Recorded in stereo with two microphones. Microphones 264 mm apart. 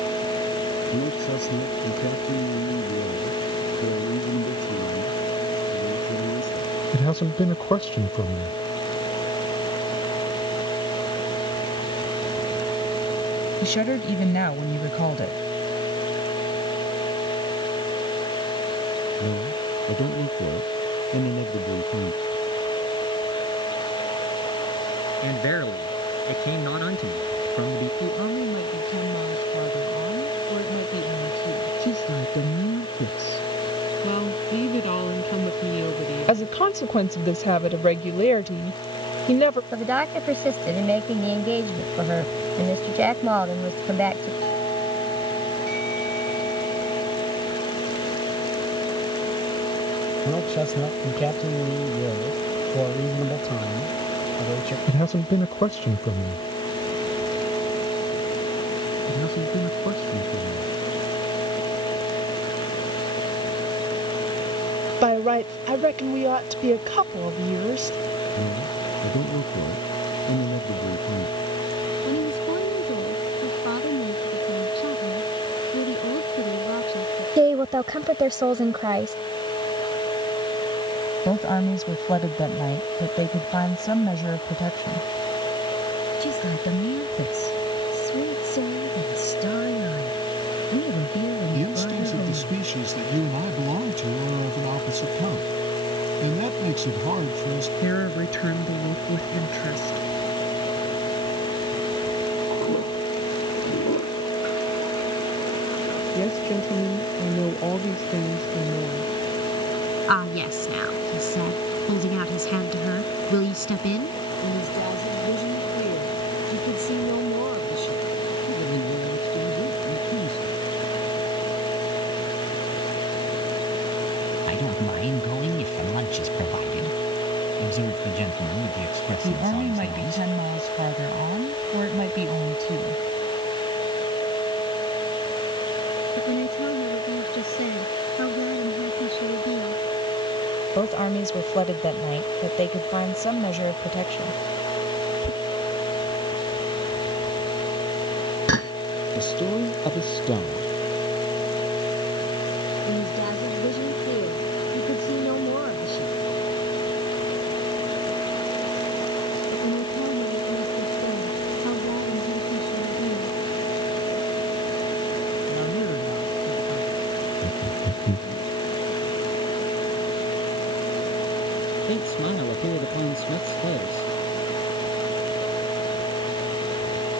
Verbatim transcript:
Next suspect contacting the for a reasonable time. It hasn't been a question from me. He shuddered even now when he recalled it. No, I don't look for it, and inevitably find it. And verily, it came not unto me from the beginning. The army might be ten miles farther on, or it might be only two. Tis thy domain, yes. Well, leave it all and come with me over there. As a consequence of this habit of regularity, he never... So the doctor persisted in making the engagement for her, and Mister Jack Maldon was to come back to... Colonel Chestnut and Captain Lee will, for a reasonable time, await your... It hasn't been a question from me. It hasn't been a question from me. By rights, I reckon we ought to be a couple of years. No, I don't look for it, and inevitably find it. When he was four years old, his father moved to the town of Chatham, near the old city of Rochester. Yea, wilt thou comfort their souls in Christ. Both armies were flooded that night, but they could find some measure of protection. Tis like the Memphis, sweet-souled and starry-eyed. We were here when the instincts of the species that you and I belong to are of an opposite kind, and that makes it hard for us. Hera returned the look with interest. Yes, gentlemen, I know all these things and more. Ah, yes, now, he said, holding out his hand to her. Will you step in? When his dazzled vision cleared, he could see no more of the ship. Even in royal exchanges and Kingston. I don't mind going if the lunch is provided, observed the gentleman with the expressive size. The army might be ten miles farther on, or it might be only two. But when I tell her what you've just said, how glad and happy she will be. Both armies were flooded that night, but they could find some measure of protection. The story of a stone. When his dazzled vision cleared, he could see no more of the ship. But when I tell her what you've just said, how glad and happy she will be. Now nearer now. A faint smile appeared upon Smith's face.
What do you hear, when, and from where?
0.9 s a man speaking: 55° left (ahead or behind); by 6.7 s 65° left (ahead or behind)
6.9 s a man speaking: 20° left (ahead or behind)
13.6 s a woman speaking: 35° left (ahead or behind)
19.2 s a man speaking: 60° left (ahead or behind)
25.2 s a man speaking: 65° left (ahead or behind)
28.0 s a woman speaking: 60° left (ahead or behind)
31.8 s a woman speaking: 60° left (ahead or behind)
34.0 s a woman speaking: 25° left (ahead or behind)
36.3 s a woman speaking: 25° left (ahead or behind)
39.7 s a woman speaking: 5° right (ahead or behind)
44.4 s a doorbell: 35° left (ahead or behind)
50.2 s a man speaking: 5° left (ahead or behind)
54.9 s a man speaking: 25° left (ahead or behind)
59.1 s a man speaking: 55° left (ahead or behind)
65.0 s a woman speaking: 25° right (ahead or behind)
68.3 s a man speaking: 75° left (ahead or behind)
72.0 s a woman speaking: 60° left (ahead or behind)
77.4 s a woman speaking: 15° right (ahead or behind)
81.2 s a woman speaking: 15° left (ahead or behind)
86.2 s a woman speaking: 55° left (ahead or behind)
91.5 s a man speaking: 25° right (ahead or behind)
97.8 s a woman speaking: 60° left (ahead or behind)
102.5 s a toilet flushing: 85° left
106.2 s a woman speaking: 10° left (ahead or behind)
110.1 s a woman speaking: 65° left (ahead or behind)
114.4 s a woman speaking: 85° left
118.5 s a man speaking: 75° left (ahead or behind)
124.5 s a man speaking: 25° left (ahead or behind)
129.2 s a woman speaking: 35° right (ahead or behind)
136.2 s a woman speaking: 75° left (ahead or behind)
140.8 s a woman speaking: 20° left (ahead or behind)
145.2 s knocking: 60° left (ahead or behind)
149.2 s a man speaking: 15° left (ahead or behind)
152.9 s a woman speaking: 60° left (ahead or behind)
159.5 s a woman speaking: 70° left (ahead or behind)
165.5 s a man speaking: 80° left
167.4 s laughter: 40° left (ahead or behind)
171.9 s a man speaking: 45° left (ahead or behind)